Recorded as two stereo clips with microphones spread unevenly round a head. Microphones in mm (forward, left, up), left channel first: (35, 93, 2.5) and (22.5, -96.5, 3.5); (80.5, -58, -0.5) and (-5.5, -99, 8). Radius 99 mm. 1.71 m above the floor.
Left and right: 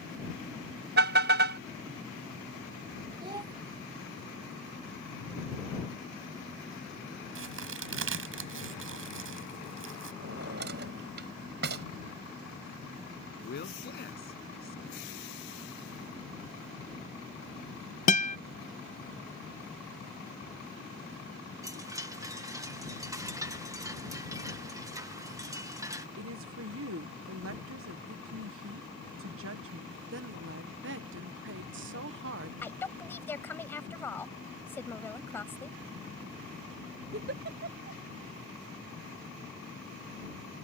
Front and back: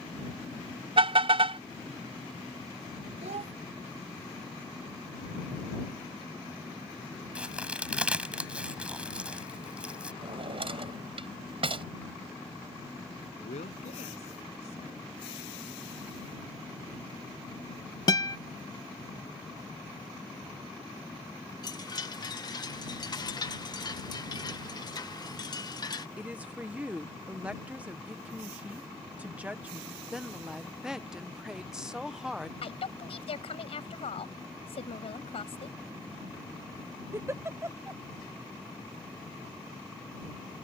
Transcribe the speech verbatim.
It is for you, the lectors of Pickney Heath, to judge me. Then the lad begged and prayed so hard. I don't believe they're coming after all, said Marilla crossly.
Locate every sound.
1.0 s a car horn: 135° right
3.2 s a child speaking: 165° right
7.3 s a crack: 80° right
10.2 s a drawer: 135° right
13.4 s a man speaking: 50° left
18.1 s a guitar: 65° left
21.6 s a chime: 20° right
26.2 s a woman speaking: 80° right
30.1 s a woman speaking: 75° right
32.6 s a woman speaking: 5° left
37.1 s a giggle: 105° right